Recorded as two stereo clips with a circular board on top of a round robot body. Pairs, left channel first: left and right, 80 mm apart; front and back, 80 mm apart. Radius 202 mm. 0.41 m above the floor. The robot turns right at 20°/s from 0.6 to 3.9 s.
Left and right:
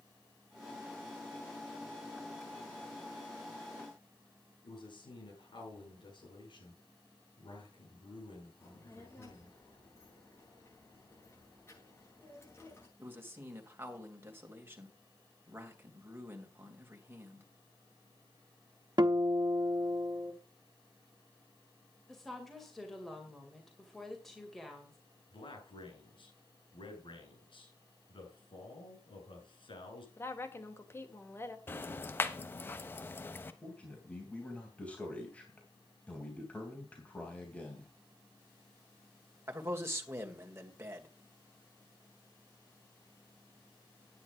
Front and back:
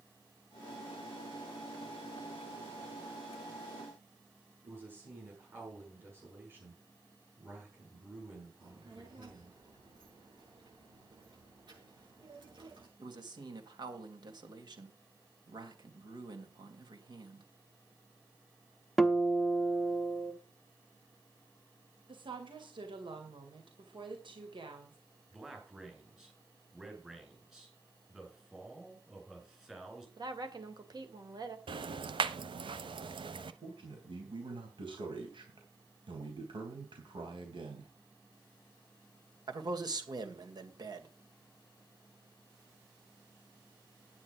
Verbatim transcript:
It was a scene of howling desolation, wrack and ruin upon every hand. It was a scene of howling desolation, wrack and ruin upon every hand. Cassandra stood a long moment before the two gowns. Black rings, red rings, the fall of a thousand. But I reckon Uncle Pete won't let her. Fortunately, we were not discouraged, and we determined to try again. I propose a swim and then bed.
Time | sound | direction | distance
4.6 | a man speaking | 120° left | 7 m
8.6 | a child speaking | 150° left | 8.5 m
13.0 | a man speaking | 155° right | 3 m
19.0 | a guitar | 90° right | 1.3 m
22.1 | a woman speaking | straight behind | 2.5 m
25.3 | a man speaking | 95° left | 6 m
30.2 | a woman speaking | 150° left | 3 m
31.7 | ticking | 155° left | 0.6 m
33.6 | a man speaking | 165° left | 3.5 m
39.5 | a man speaking | 150° right | 2.5 m